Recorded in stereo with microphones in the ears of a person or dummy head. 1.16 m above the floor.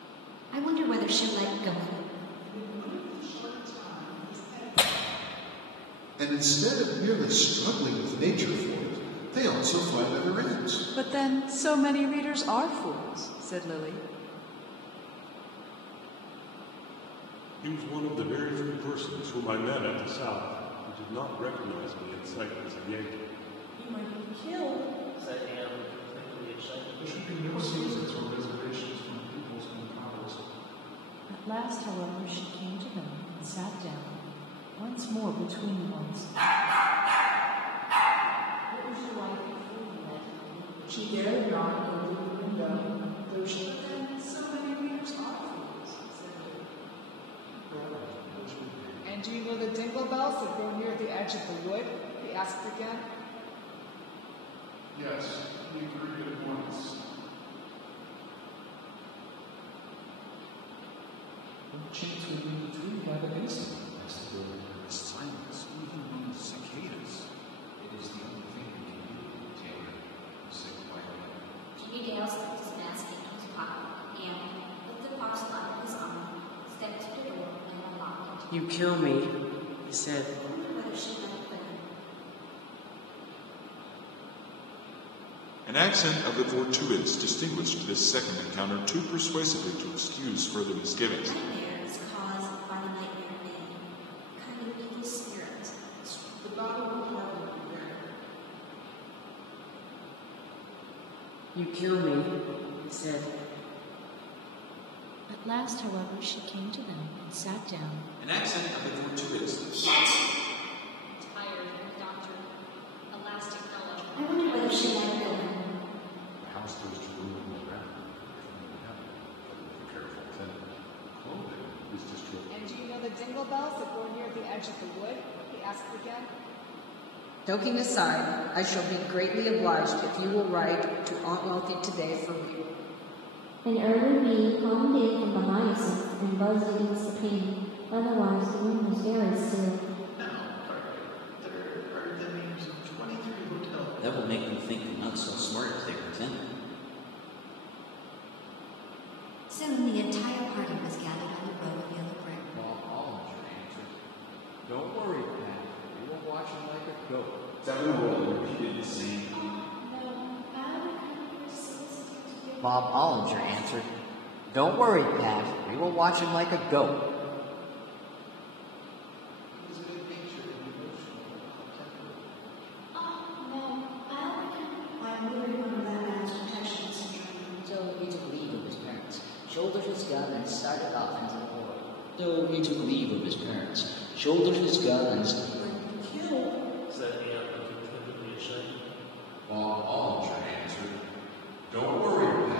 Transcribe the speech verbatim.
I wonder whether she'll let go. And instead of merely struggling with nature for it, they also find other ends. But then, so many readers are fools, said Lily. He was one of the very few persons whom I met at the South who did not recognize me at sight as a Yankee. He might be killed, said Anne, completely excited. There should be no seasons or reservations from the peoples in the powers. At last, however, she came to them and sat down, once more between the ones. What was your life before you met? She dared not go to the window, though she but then so many readers are fools, said Lily. And do you know the dingle bells that grow near the edge of the wood? He asked again. Yes, he agreed at once. What chance would we three have against him? asked the bird. Silence, even among the cicadas. It is the only thing we can do, Taylor said quietly. Jimmy Dale slipped his basket in his pocket and, with the parcel under his arm, stepped to the door and unlocked it. You kill me, he said. I wonder whether she let it go. An accent of the fortuitous distinguished this second encounter too persuasively to excuse further misgivings. Nightmares caused by the nightmare man, a kind of evil spirit. The bottle will hardly be there. You kill me, he said. At last, however, she came to them and sat down. An accent of the fortuitous. Tired, doctor. Elastic fellow. I wonder whether she liked them. The house goes to ruin the ground. Careful tenant. Clothing is destroyed. And do you know the dingle bells that grow near the edge of the wood? He asked again. Joking aside, I shall be greatly obliged if you will write to Aunt Wealthy today for me. An early bee hummed in from the hyacinth and buzzed against the pane. Otherwise, the room was very still. Now, Parker, there are the names of twenty-three hotels. That will make them think they're not so smart as they pretend. Soon the entire party was gathered on the row of yellow brick. Well, Ollinger answered. Don't worry, Pat. We will watch him like a goat. Seven repeated the same. Bob Ollinger answered, Don't worry, Pat. We will watch him like a goat. He was good-natured and emotional. Oh, no. I don't think I'm worried about that man's protection syndrome. So he took leave of his parents, shouldered his gun, and started off into the world. So he took leave of his parents, shouldered his gun, and started killed, said Anne, completely ashamed. Bob Ollinger answered, Don't worry, Pat.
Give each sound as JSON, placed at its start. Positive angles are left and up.
{"t": 0.5, "sound": "a woman speaking", "side_deg": -65, "distance_m": 1.2}
{"t": 2.4, "sound": "a woman speaking", "side_deg": -80, "distance_m": 2.5}
{"t": 4.8, "sound": "tearing paper", "side_deg": 20, "distance_m": 0.8}
{"t": 6.2, "sound": "a man speaking", "side_deg": -50, "distance_m": 1.1}
{"t": 11.0, "sound": "a woman speaking", "side_deg": 5, "distance_m": 0.5}
{"t": 17.6, "sound": "a man speaking", "side_deg": 20, "distance_m": 0.8}
{"t": 23.8, "sound": "a man speaking", "side_deg": -5, "distance_m": 1.9}
{"t": 27.0, "sound": "a man speaking", "side_deg": -75, "distance_m": 3.5}
{"t": 31.3, "sound": "a woman speaking", "side_deg": -5, "distance_m": 0.6}
{"t": 36.4, "sound": "a dog barking", "side_deg": -80, "distance_m": 4.0}
{"t": 38.7, "sound": "a woman speaking", "side_deg": -5, "distance_m": 1.3}
{"t": 40.9, "sound": "a woman speaking", "side_deg": -55, "distance_m": 2.5}
{"t": 43.6, "sound": "a woman speaking", "side_deg": -75, "distance_m": 3.0}
{"t": 47.5, "sound": "a man speaking", "side_deg": -70, "distance_m": 2.0}
{"t": 49.0, "sound": "a woman speaking", "side_deg": 20, "distance_m": 0.6}
{"t": 54.9, "sound": "a man speaking", "side_deg": -80, "distance_m": 2.5}
{"t": 61.7, "sound": "a man speaking", "side_deg": -80, "distance_m": 0.8}
{"t": 64.7, "sound": "a man speaking", "side_deg": 75, "distance_m": 1.0}
{"t": 67.8, "sound": "a man speaking", "side_deg": 60, "distance_m": 2.5}
{"t": 71.8, "sound": "a woman speaking", "side_deg": -80, "distance_m": 2.5}
{"t": 78.5, "sound": "a woman speaking", "side_deg": 50, "distance_m": 0.7}
{"t": 80.4, "sound": "a woman speaking", "side_deg": -65, "distance_m": 2.5}
{"t": 85.7, "sound": "a man speaking", "side_deg": 15, "distance_m": 0.7}
{"t": 91.2, "sound": "a woman speaking", "side_deg": -70, "distance_m": 1.9}
{"t": 96.3, "sound": "a woman speaking", "side_deg": -75, "distance_m": 2.5}
{"t": 101.5, "sound": "a woman speaking", "side_deg": 55, "distance_m": 0.8}
{"t": 105.3, "sound": "a woman speaking", "side_deg": -60, "distance_m": 0.6}
{"t": 108.2, "sound": "a man speaking", "side_deg": 70, "distance_m": 1.7}
{"t": 109.7, "sound": "a shout", "side_deg": 50, "distance_m": 3.0}
{"t": 111.1, "sound": "a woman speaking", "side_deg": 65, "distance_m": 2.5}
{"t": 114.2, "sound": "a woman speaking", "side_deg": -25, "distance_m": 3.0}
{"t": 116.4, "sound": "a man speaking", "side_deg": 50, "distance_m": 1.3}
{"t": 122.5, "sound": "a woman speaking", "side_deg": 25, "distance_m": 0.5}
{"t": 127.5, "sound": "a woman speaking", "side_deg": 15, "distance_m": 0.9}
{"t": 133.7, "sound": "a woman speaking", "side_deg": -20, "distance_m": 0.8}
{"t": 140.1, "sound": "a man speaking", "side_deg": 75, "distance_m": 2.5}
{"t": 144.0, "sound": "a man speaking", "side_deg": 40, "distance_m": 1.1}
{"t": 149.5, "sound": "a woman speaking", "side_deg": 65, "distance_m": 1.4}
{"t": 152.6, "sound": "a man speaking", "side_deg": 50, "distance_m": 0.6}
{"t": 157.6, "sound": "a man speaking", "side_deg": 20, "distance_m": 1.5}
{"t": 159.3, "sound": "a woman speaking", "side_deg": -35, "distance_m": 0.7}
{"t": 162.6, "sound": "a man speaking", "side_deg": -10, "distance_m": 0.5}
{"t": 169.5, "sound": "a man speaking", "side_deg": 45, "distance_m": 2.5}
{"t": 172.9, "sound": "a woman speaking", "side_deg": 40, "distance_m": 2.5}
{"t": 175.0, "sound": "a woman speaking", "side_deg": -35, "distance_m": 2.5}
{"t": 177.7, "sound": "a man speaking", "side_deg": 55, "distance_m": 1.2}
{"t": 182.2, "sound": "a man speaking", "side_deg": 35, "distance_m": 1.2}
{"t": 185.4, "sound": "a man speaking", "side_deg": 85, "distance_m": 2.5}
{"t": 189.5, "sound": "a man speaking", "side_deg": -65, "distance_m": 2.5}